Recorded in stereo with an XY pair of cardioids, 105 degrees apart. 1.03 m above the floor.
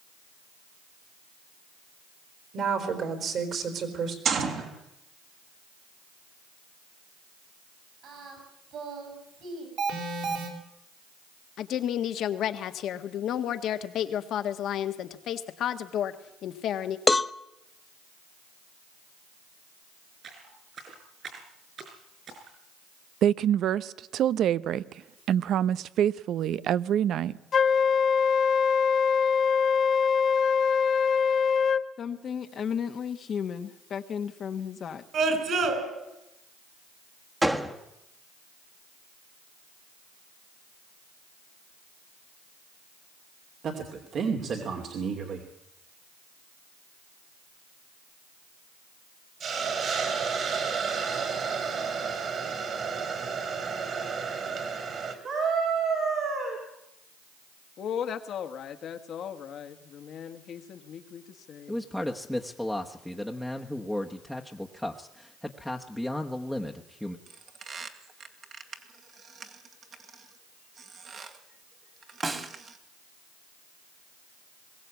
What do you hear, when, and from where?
2.5 s a woman speaking: 60° right, 4.5 m
4.2 s a gunshot: 65° right, 3.5 m
8.0 s singing: 65° right, 8 m
9.8 s an alarm: 65° right, 5 m
11.6 s a woman speaking: 70° left, 1.6 m
17.1 s a cowbell: 20° left, 0.6 m
20.2 s footsteps: 55° right, 5 m
23.2 s a woman speaking: 70° right, 0.6 m
27.5 s a flute: 50° left, 1.2 m
32.0 s a woman speaking: 55° left, 1.3 m
35.1 s a scream: 60° right, 6 m
37.4 s a gunshot: 10° right, 1.5 m
43.6 s a man speaking: 60° right, 2.5 m
49.4 s a hiss: 50° right, 3.5 m
55.2 s a scream: 60° right, 4 m
57.8 s a woman speaking: 65° left, 1.8 m
61.7 s a man speaking: 5° left, 1.3 m
67.3 s a squeak: 50° right, 2 m
72.2 s a snare drum: 25° right, 2.5 m